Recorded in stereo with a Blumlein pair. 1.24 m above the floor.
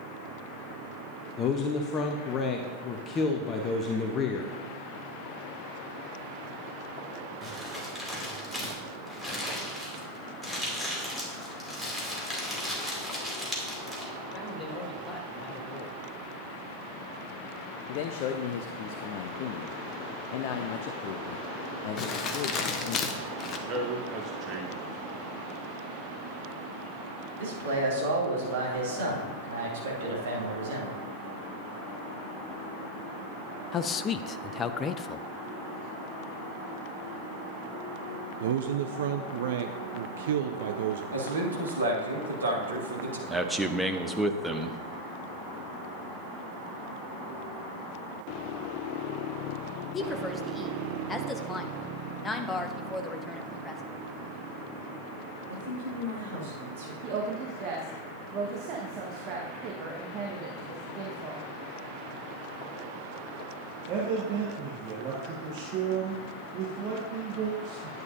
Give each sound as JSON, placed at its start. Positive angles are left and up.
{"t": 1.4, "sound": "a man speaking", "azimuth_deg": 25, "distance_m": 0.9}
{"t": 7.4, "sound": "crumpling", "azimuth_deg": -5, "distance_m": 3.0}
{"t": 14.3, "sound": "a man speaking", "azimuth_deg": 25, "distance_m": 5.0}
{"t": 17.9, "sound": "a man speaking", "azimuth_deg": 45, "distance_m": 0.6}
{"t": 22.0, "sound": "crumpling", "azimuth_deg": 30, "distance_m": 1.0}
{"t": 23.7, "sound": "a man speaking", "azimuth_deg": -25, "distance_m": 1.3}
{"t": 27.4, "sound": "a man speaking", "azimuth_deg": -55, "distance_m": 3.0}
{"t": 33.7, "sound": "a man speaking", "azimuth_deg": 25, "distance_m": 0.5}
{"t": 38.4, "sound": "a man speaking", "azimuth_deg": -60, "distance_m": 0.5}
{"t": 41.1, "sound": "a man speaking", "azimuth_deg": -70, "distance_m": 2.0}
{"t": 43.3, "sound": "a man speaking", "azimuth_deg": -5, "distance_m": 1.0}
{"t": 49.9, "sound": "a woman speaking", "azimuth_deg": 15, "distance_m": 1.1}
{"t": 55.5, "sound": "a woman speaking", "azimuth_deg": -55, "distance_m": 5.0}
{"t": 57.0, "sound": "a woman speaking", "azimuth_deg": -35, "distance_m": 1.5}
{"t": 63.9, "sound": "a man speaking", "azimuth_deg": -40, "distance_m": 1.7}